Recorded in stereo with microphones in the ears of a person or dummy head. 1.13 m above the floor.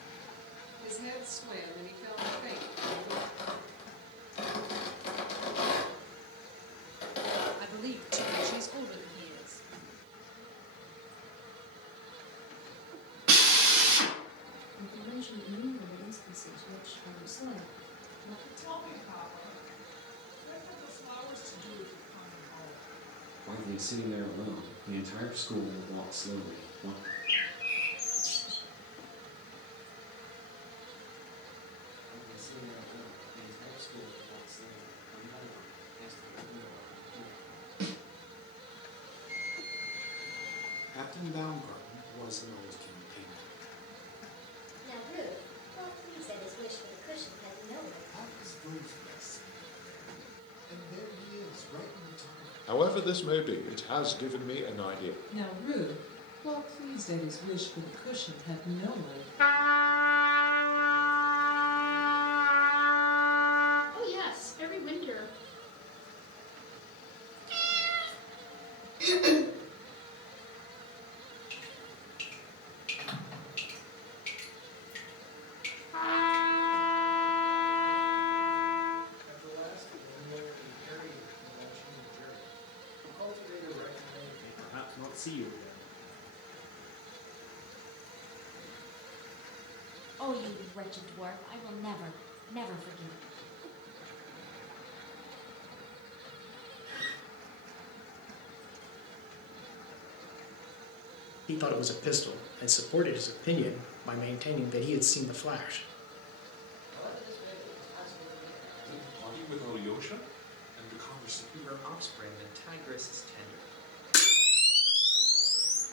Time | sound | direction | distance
0.8 | a woman speaking | 55° right (ahead or behind) | 1.1 m
2.2 | tearing paper | 30° left (ahead or behind) | 1.4 m
7.6 | a woman speaking | 70° right (ahead or behind) | 0.7 m
13.3 | a drill | 65° right (ahead or behind) | 0.7 m
14.8 | a woman speaking | 85° left | 1.1 m
18.4 | a woman speaking | 70° left (ahead or behind) | 1.4 m
23.5 | a man speaking | 45° right (ahead or behind) | 1.2 m
27.0 | a bird | 15° left (ahead or behind) | 1.9 m
32.1 | a man speaking | 25° right (ahead or behind) | 2.5 m
37.8 | a snare drum | 65° right (ahead or behind) | 1.1 m
39.3 | a flute | 25° right (ahead or behind) | 1.2 m
40.9 | a man speaking | 20° left (ahead or behind) | 0.7 m
44.8 | a woman speaking | 5° left (ahead or behind) | 2.5 m
48.1 | a man speaking | 5° left (ahead or behind) | 1.7 m
52.7 | a man speaking | 25° left (ahead or behind) | 0.6 m
55.3 | a woman speaking | 25° left (ahead or behind) | 0.8 m
59.4 | a trumpet | 45° left (ahead or behind) | 0.9 m
63.9 | a woman speaking | 20° left (ahead or behind) | 2.5 m
67.5 | a cat meowing | 60° right (ahead or behind) | 0.6 m
69.0 | throat clearing | 80° right | 1.6 m
71.5 | dripping | 5° left (ahead or behind) | 2.5 m
75.9 | a trumpet | 25° left (ahead or behind) | 0.8 m
79.3 | a man speaking | 70° right (ahead or behind) | 1.4 m
84.4 | a man speaking | 70° left (ahead or behind) | 0.6 m
90.2 | a woman speaking | centre (ahead or behind) | 0.7 m
96.9 | a guitar | 60° right (ahead or behind) | 1.9 m
101.5 | a man speaking | 75° left (ahead or behind) | 0.7 m
106.9 | a man speaking | 55° right (ahead or behind) | 2 m
108.8 | a man speaking | 20° right (ahead or behind) | 2 m
111.5 | a man speaking | 15° right (ahead or behind) | 0.9 m
114.1 | a camera shutter | 55° left (ahead or behind) | 1.1 m